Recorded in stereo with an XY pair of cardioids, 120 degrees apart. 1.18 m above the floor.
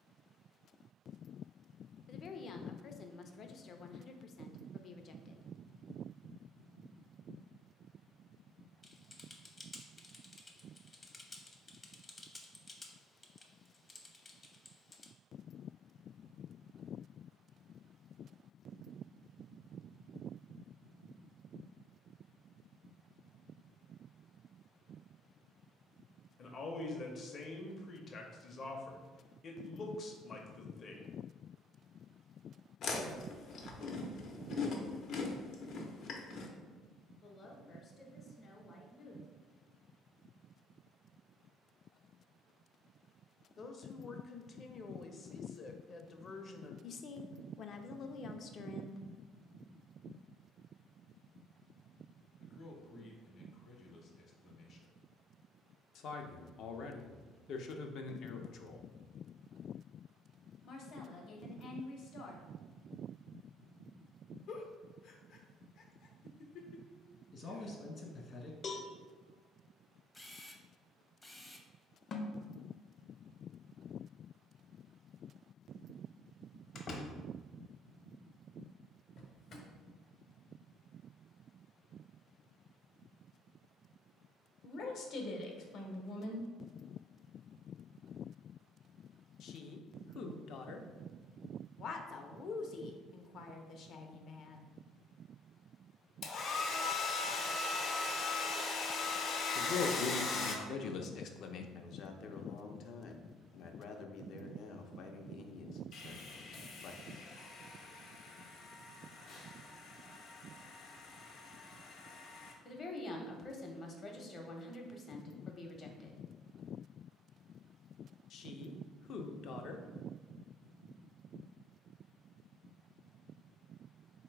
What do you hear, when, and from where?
2.1 s a woman speaking: 50° left, 0.5 m
8.8 s typing on a keyboard: 25° left, 0.6 m
26.4 s a man speaking: 45° left, 0.7 m
32.8 s chewing: 65° left, 0.8 m
37.2 s a woman speaking: 40° left, 1.0 m
43.6 s a woman speaking: 40° left, 0.7 m
46.8 s a woman speaking: 50° left, 0.5 m
52.4 s a man speaking: 45° left, 0.9 m
56.0 s a man speaking: 70° left, 0.6 m
60.6 s a woman speaking: 65° left, 1.0 m
64.5 s a giggle: 65° left, 0.9 m
67.3 s a man speaking: 45° left, 1.2 m
68.6 s a cowbell: 45° left, 0.7 m
70.1 s a camera shutter: 15° left, 0.6 m
72.1 s a snare drum: 40° left, 0.6 m
76.8 s a door slam: 50° left, 1.0 m
79.2 s a drawer: 65° left, 1.1 m
84.6 s a woman speaking: 70° left, 1.0 m
89.4 s a woman speaking: 65° left, 0.6 m
91.8 s a woman speaking: 60° left, 0.7 m
96.2 s a hair dryer: 65° left, 0.9 m
99.5 s a man speaking: 60° left, 0.6 m
101.8 s a man speaking: 65° left, 0.6 m
105.9 s sawing: 65° left, 0.8 m
112.7 s a woman speaking: 45° left, 0.9 m
118.3 s a woman speaking: 65° left, 0.6 m